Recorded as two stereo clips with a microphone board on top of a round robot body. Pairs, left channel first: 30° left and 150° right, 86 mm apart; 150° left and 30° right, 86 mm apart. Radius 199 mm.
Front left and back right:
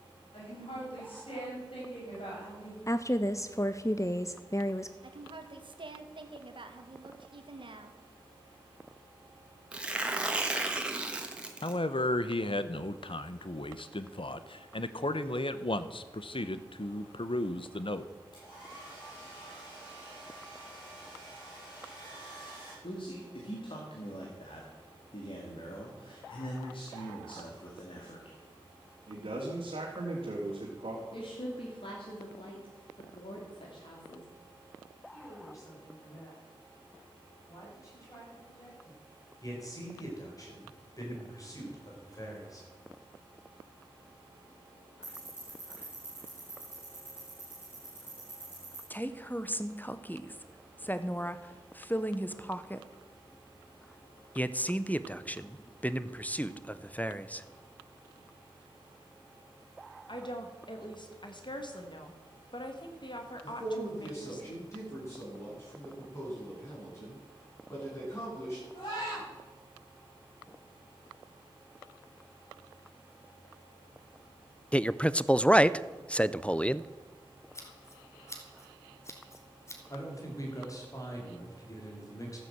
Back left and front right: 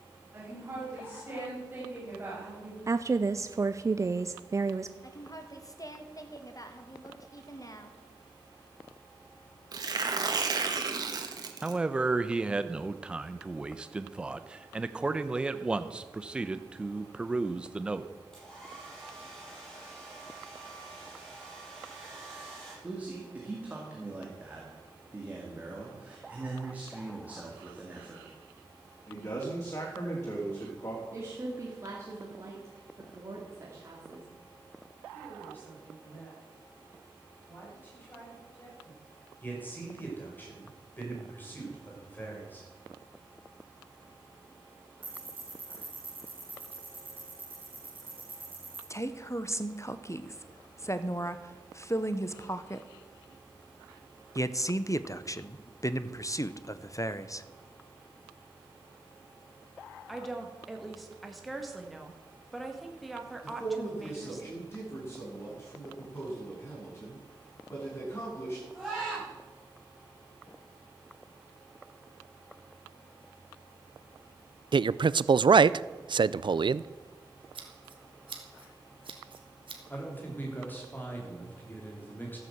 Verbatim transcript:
I can hardly stand thinking about having... After this, for a few days, Mary was... I can hardly stand thinking about how he looked even now. However, he had no time to waste in thought, and accordingly at once proceeded to peruse the note. Lucy, if you talk to me like that, began Beryl, and then restrained himself with an effort. A dozen Sacramentos had caught. There should be flashes of light aboard such houses. I learned something from that. Why did she try to protect him? He had seen the abduction, been in pursuit of the fairies. Take her some cookies, said Nora, filling his pocket. He had seen the abduction, been in pursuit of the fairies. I don't, at least, I scarcely know, but I think the author ought to have made this. The assumption differed somewhat from the proposal of Hamilton, but it accomplished... Ah! Get your principles right, said Napoleon. I don't think we've got spy enough to get into the mix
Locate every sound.
0.3 s a woman speaking: 35° left, 6.5 m
2.9 s a woman speaking: straight ahead, 0.7 m
5.0 s a woman speaking: 165° right, 1.8 m
9.7 s tearing paper: 70° right, 1.4 m
11.6 s a man speaking: 50° left, 0.6 m
18.3 s a hair dryer: 65° left, 6.5 m
22.8 s a man speaking: 40° left, 2.5 m
29.1 s a man speaking: 160° right, 2.5 m
31.1 s a woman speaking: 25° left, 2.5 m
35.1 s a woman speaking: 80° left, 7 m
39.4 s a man speaking: 80° left, 4.5 m
45.0 s ticking: 25° right, 0.6 m
48.9 s a woman speaking: 100° left, 0.9 m
54.4 s a man speaking: 100° left, 0.8 m
60.1 s a woman speaking: 60° left, 2 m
63.4 s a man speaking: 90° left, 10 m
68.7 s a scream: 60° left, 8 m
74.7 s a man speaking: 45° right, 0.5 m
77.5 s scissors: 25° right, 1.9 m
79.9 s a man speaking: 80° left, 3.5 m